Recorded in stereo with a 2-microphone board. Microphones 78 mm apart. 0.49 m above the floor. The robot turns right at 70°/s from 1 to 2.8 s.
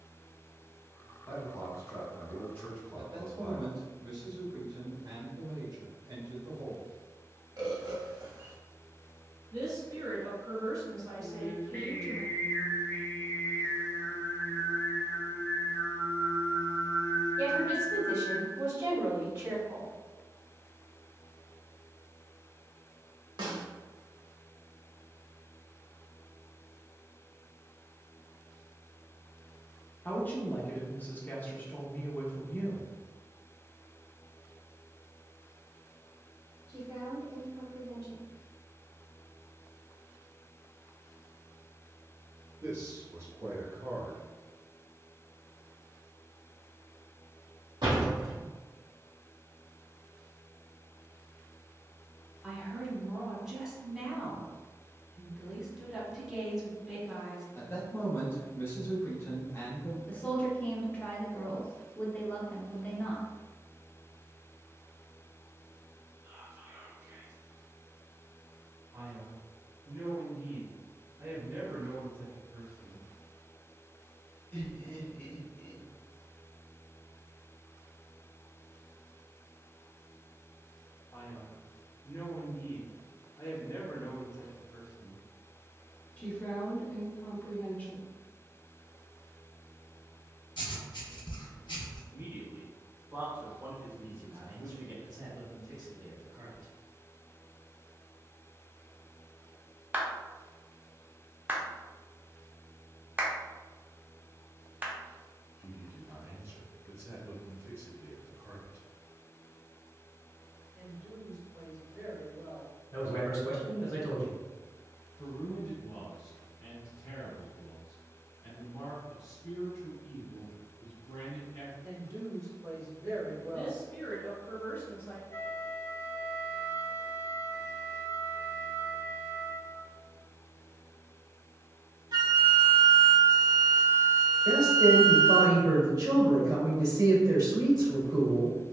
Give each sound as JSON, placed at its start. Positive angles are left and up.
{"t": 1.3, "sound": "a man speaking", "azimuth_deg": 50, "distance_m": 1.1}
{"t": 3.0, "sound": "a man speaking", "side_deg": -65, "distance_m": 1.9}
{"t": 7.6, "sound": "a bird", "side_deg": -70, "distance_m": 0.8}
{"t": 9.5, "sound": "a woman speaking", "side_deg": -50, "distance_m": 1.3}
{"t": 11.2, "sound": "singing", "side_deg": 30, "distance_m": 0.7}
{"t": 17.4, "sound": "a woman speaking", "side_deg": -40, "distance_m": 1.8}
{"t": 23.4, "sound": "a snare drum", "side_deg": -80, "distance_m": 0.7}
{"t": 30.1, "sound": "a woman speaking", "side_deg": 25, "distance_m": 0.8}
{"t": 36.7, "sound": "a woman speaking", "side_deg": -55, "distance_m": 1.9}
{"t": 42.6, "sound": "a man speaking", "side_deg": -40, "distance_m": 0.9}
{"t": 47.8, "sound": "a door slam", "side_deg": -65, "distance_m": 1.6}
{"t": 52.4, "sound": "a woman speaking", "side_deg": -5, "distance_m": 1.2}
{"t": 57.5, "sound": "a man speaking", "side_deg": 30, "distance_m": 0.8}
{"t": 60.1, "sound": "a woman speaking", "side_deg": 20, "distance_m": 0.7}
{"t": 66.2, "sound": "whispering", "side_deg": -35, "distance_m": 0.8}
{"t": 68.9, "sound": "a man speaking", "side_deg": -30, "distance_m": 1.4}
{"t": 74.5, "sound": "laughter", "side_deg": 20, "distance_m": 1.7}
{"t": 81.1, "sound": "a man speaking", "side_deg": 45, "distance_m": 1.1}
{"t": 86.2, "sound": "a woman speaking", "side_deg": 20, "distance_m": 0.7}
{"t": 90.6, "sound": "writing", "side_deg": 80, "distance_m": 0.6}
{"t": 92.1, "sound": "a man speaking", "side_deg": -30, "distance_m": 1.7}
{"t": 93.9, "sound": "a man speaking", "side_deg": -50, "distance_m": 1.6}
{"t": 99.9, "sound": "a clap", "side_deg": -20, "distance_m": 0.6}
{"t": 105.6, "sound": "a man speaking", "side_deg": -35, "distance_m": 2.0}
{"t": 110.7, "sound": "a woman speaking", "side_deg": -50, "distance_m": 2.0}
{"t": 112.9, "sound": "a man speaking", "side_deg": 40, "distance_m": 1.4}
{"t": 115.2, "sound": "a man speaking", "side_deg": 40, "distance_m": 0.9}
{"t": 121.8, "sound": "a woman speaking", "side_deg": -45, "distance_m": 1.4}
{"t": 123.5, "sound": "a woman speaking", "side_deg": 25, "distance_m": 1.1}
{"t": 125.3, "sound": "a flute", "side_deg": 60, "distance_m": 0.6}
{"t": 132.1, "sound": "a flute", "side_deg": -65, "distance_m": 0.8}
{"t": 134.4, "sound": "a woman speaking", "side_deg": -55, "distance_m": 1.9}